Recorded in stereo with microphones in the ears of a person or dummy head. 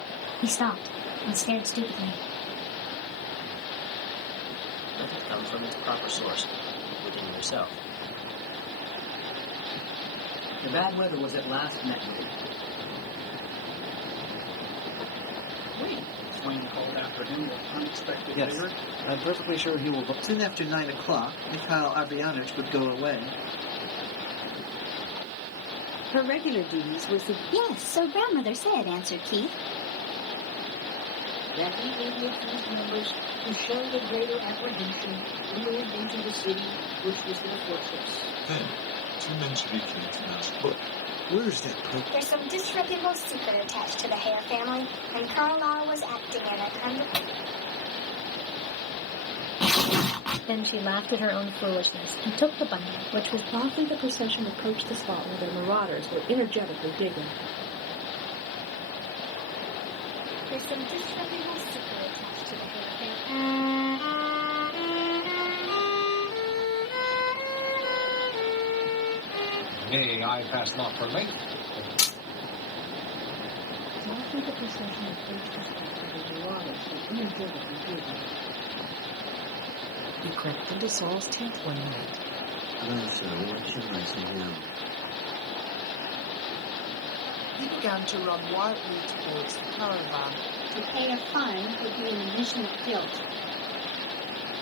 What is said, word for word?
He stopped and stared stupidly. Let it come from its proper source, within yourself. The bad weather was at last met with. Wait, Swain called after him with unexpected yes. vigor. I'm perfectly sure he will. Soon after nine o'clock, Mikhail Abryanovich would go away. Her regular duties was the... Yes, so Grandmother said, answered Keith. That he will give these members to show the greater apprehension moved into the city, which was their fortress. Then, two men should be came to ask, look, where is that pope? There's some disreputable secret attached to the Hare family, and Carlyle was acting in it under... Then she laughed at her own foolishness and took the bundle, which was partly the procession approached the spot where their marauders were energetically digging. There's some disreputable secret attached to the Hare family. Nay, I pass not for late. Partly the procession approached the spot where their marauders were energetically digging. He crept into Saul's tent one night. Well, sir, what should I say now? He began to run wildly towards the caravan. To pay a fine would be an admission of guilt.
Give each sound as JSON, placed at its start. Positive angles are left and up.
{"t": 0.4, "sound": "a woman speaking", "side_deg": 75, "distance_m": 1.5}
{"t": 4.9, "sound": "a man speaking", "side_deg": 70, "distance_m": 1.4}
{"t": 10.6, "sound": "a man speaking", "side_deg": 80, "distance_m": 1.6}
{"t": 15.8, "sound": "a man speaking", "side_deg": 65, "distance_m": 1.9}
{"t": 18.4, "sound": "a man speaking", "side_deg": 35, "distance_m": 0.7}
{"t": 20.2, "sound": "a man speaking", "side_deg": 70, "distance_m": 1.9}
{"t": 26.1, "sound": "a woman speaking", "side_deg": 65, "distance_m": 0.5}
{"t": 27.5, "sound": "a woman speaking", "side_deg": 65, "distance_m": 0.6}
{"t": 31.5, "sound": "a man speaking", "side_deg": 30, "distance_m": 1.9}
{"t": 38.4, "sound": "a man speaking", "side_deg": 65, "distance_m": 1.0}
{"t": 40.6, "sound": "a man speaking", "side_deg": 65, "distance_m": 0.7}
{"t": 42.1, "sound": "a woman speaking", "side_deg": 50, "distance_m": 3.0}
{"t": 47.1, "sound": "tearing paper", "side_deg": 0, "distance_m": 1.0}
{"t": 50.5, "sound": "a woman speaking", "side_deg": 20, "distance_m": 0.8}
{"t": 53.5, "sound": "a woman speaking", "side_deg": -30, "distance_m": 0.7}
{"t": 60.5, "sound": "a woman speaking", "side_deg": -35, "distance_m": 1.5}
{"t": 63.3, "sound": "a violin", "side_deg": 30, "distance_m": 2.5}
{"t": 69.7, "sound": "a man speaking", "side_deg": 25, "distance_m": 2.0}
{"t": 72.0, "sound": "a camera shutter", "side_deg": 50, "distance_m": 1.6}
{"t": 74.0, "sound": "a woman speaking", "side_deg": -40, "distance_m": 1.1}
{"t": 80.2, "sound": "a woman speaking", "side_deg": -45, "distance_m": 0.6}
{"t": 82.8, "sound": "a man speaking", "side_deg": -10, "distance_m": 1.3}
{"t": 87.6, "sound": "a woman speaking", "side_deg": 75, "distance_m": 0.7}
{"t": 90.7, "sound": "a woman speaking", "side_deg": -25, "distance_m": 1.3}